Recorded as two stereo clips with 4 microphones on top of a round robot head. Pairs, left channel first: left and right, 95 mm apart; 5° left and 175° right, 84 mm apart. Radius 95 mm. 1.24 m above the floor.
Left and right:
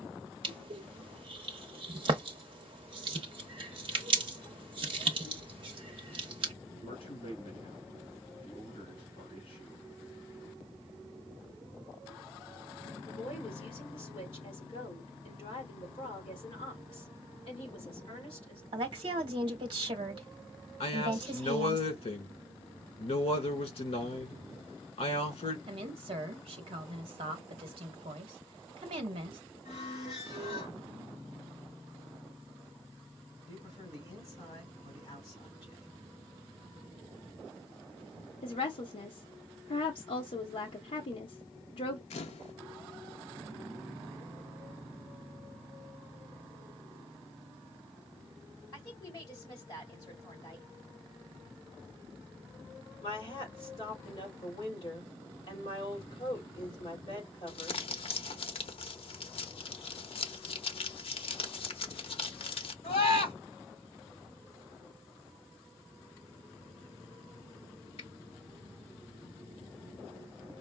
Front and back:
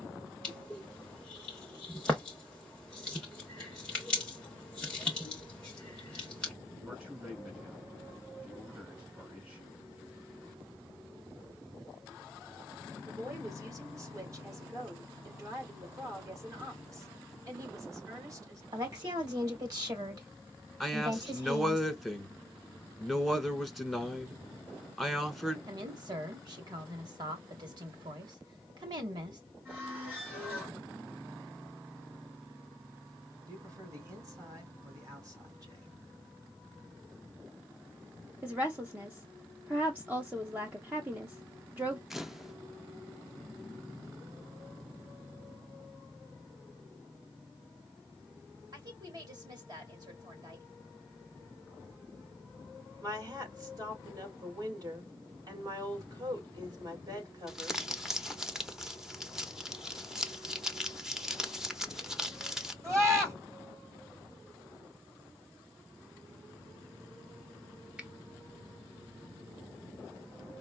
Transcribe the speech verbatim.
The boy was using the switch as a goad and driving the frog as an ox, and he was as earnest as... Alexei Alexandrovich shivered. I asked no other thing. No other was denied. I offered... Come in, sir, she called in a soft but distinct voice. Come in, miss. Do you prefer the inside or the outside, Jane? His restlessness, perhaps also his lack of happiness, drove... I think we may dismiss that, answered Thorndyke. My hat's stopping up for winter, and my old coat is my bed cover. Ah!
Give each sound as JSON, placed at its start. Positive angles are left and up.
{"t": 0.4, "sound": "crushing", "azimuth_deg": -80, "distance_m": 0.6}
{"t": 6.8, "sound": "a man speaking", "azimuth_deg": 110, "distance_m": 2.5}
{"t": 13.1, "sound": "a woman speaking", "azimuth_deg": 135, "distance_m": 2.5}
{"t": 18.7, "sound": "a woman speaking", "azimuth_deg": -130, "distance_m": 1.2}
{"t": 20.8, "sound": "a man speaking", "azimuth_deg": 95, "distance_m": 1.5}
{"t": 25.7, "sound": "a woman speaking", "azimuth_deg": -130, "distance_m": 1.1}
{"t": 29.6, "sound": "a squeak", "azimuth_deg": 115, "distance_m": 2.5}
{"t": 33.5, "sound": "a man speaking", "azimuth_deg": 135, "distance_m": 3.5}
{"t": 38.4, "sound": "a woman speaking", "azimuth_deg": 110, "distance_m": 0.7}
{"t": 42.1, "sound": "a camera shutter", "azimuth_deg": 95, "distance_m": 0.5}
{"t": 48.7, "sound": "a woman speaking", "azimuth_deg": 145, "distance_m": 2.0}
{"t": 53.0, "sound": "a woman speaking", "azimuth_deg": 140, "distance_m": 2.0}
{"t": 57.5, "sound": "crumpling", "azimuth_deg": 100, "distance_m": 0.8}
{"t": 62.8, "sound": "a scream", "azimuth_deg": 125, "distance_m": 4.0}
{"t": 68.0, "sound": "a finger snap", "azimuth_deg": 105, "distance_m": 1.0}